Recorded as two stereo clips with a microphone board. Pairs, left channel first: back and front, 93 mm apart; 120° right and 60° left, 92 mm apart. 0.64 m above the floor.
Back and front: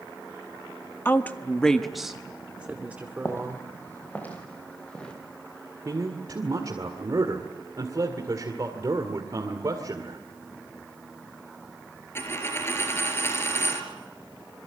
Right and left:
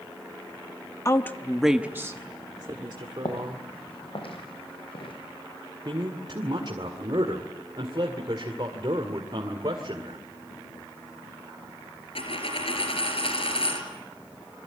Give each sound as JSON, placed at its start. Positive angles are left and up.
{"t": 1.1, "sound": "a woman speaking", "azimuth_deg": -135, "distance_m": 1.2}
{"t": 3.2, "sound": "footsteps", "azimuth_deg": -120, "distance_m": 4.0}
{"t": 5.8, "sound": "a man speaking", "azimuth_deg": 40, "distance_m": 2.0}
{"t": 12.2, "sound": "a dropped coin", "azimuth_deg": -115, "distance_m": 4.0}